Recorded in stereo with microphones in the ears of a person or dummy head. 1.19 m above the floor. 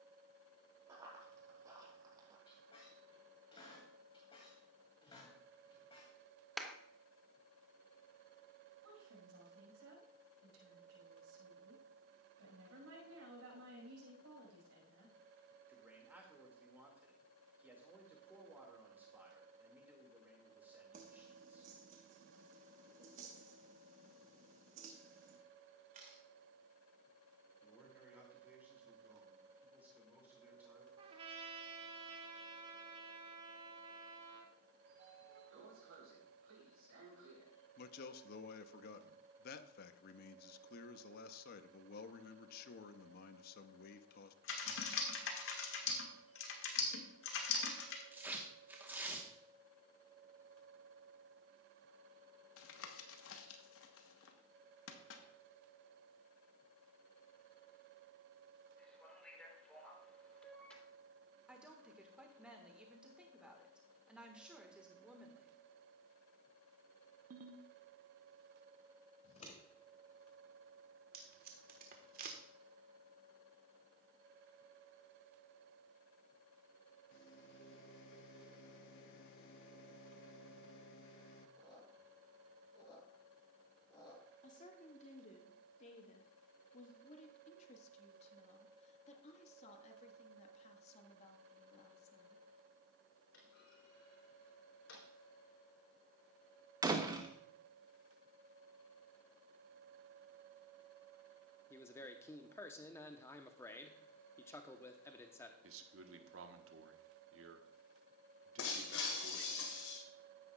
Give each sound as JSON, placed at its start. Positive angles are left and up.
{"t": 0.9, "sound": "running footsteps", "side_deg": -20, "distance_m": 4.5}
{"t": 2.5, "sound": "a squeak", "side_deg": 30, "distance_m": 2.0}
{"t": 6.6, "sound": "a clap", "side_deg": 0, "distance_m": 1.0}
{"t": 8.8, "sound": "a woman speaking", "side_deg": -90, "distance_m": 5.5}
{"t": 15.7, "sound": "a man speaking", "side_deg": -10, "distance_m": 2.0}
{"t": 20.9, "sound": "keys jangling", "side_deg": -40, "distance_m": 1.1}
{"t": 25.9, "sound": "a camera shutter", "side_deg": -40, "distance_m": 2.0}
{"t": 27.6, "sound": "a man speaking", "side_deg": -5, "distance_m": 2.5}
{"t": 31.0, "sound": "a trumpet", "side_deg": -30, "distance_m": 1.3}
{"t": 34.9, "sound": "a sliding door", "side_deg": -65, "distance_m": 3.5}
{"t": 37.8, "sound": "a man speaking", "side_deg": 50, "distance_m": 0.8}
{"t": 44.4, "sound": "typing on a keyboard", "side_deg": 65, "distance_m": 1.5}
{"t": 48.1, "sound": "tearing paper", "side_deg": -5, "distance_m": 1.2}
{"t": 52.6, "sound": "tapping", "side_deg": 75, "distance_m": 1.2}
{"t": 58.8, "sound": "a man speaking", "side_deg": 5, "distance_m": 3.5}
{"t": 61.5, "sound": "a woman speaking", "side_deg": -5, "distance_m": 1.5}
{"t": 67.3, "sound": "a ringtone", "side_deg": -50, "distance_m": 0.8}
{"t": 69.2, "sound": "scissors", "side_deg": 40, "distance_m": 4.0}
{"t": 71.1, "sound": "tape being pulled", "side_deg": -40, "distance_m": 1.3}
{"t": 77.1, "sound": "a microwave", "side_deg": 65, "distance_m": 0.9}
{"t": 81.6, "sound": "a squeak", "side_deg": 25, "distance_m": 3.5}
{"t": 84.4, "sound": "a woman speaking", "side_deg": 40, "distance_m": 1.5}
{"t": 87.0, "sound": "a woman speaking", "side_deg": 35, "distance_m": 1.6}
{"t": 93.3, "sound": "a clunk", "side_deg": 75, "distance_m": 4.0}
{"t": 96.8, "sound": "a door slam", "side_deg": -25, "distance_m": 0.8}
{"t": 101.7, "sound": "a man speaking", "side_deg": 15, "distance_m": 0.8}
{"t": 105.6, "sound": "a man speaking", "side_deg": -65, "distance_m": 1.1}
{"t": 108.6, "sound": "breaking glass", "side_deg": 70, "distance_m": 1.8}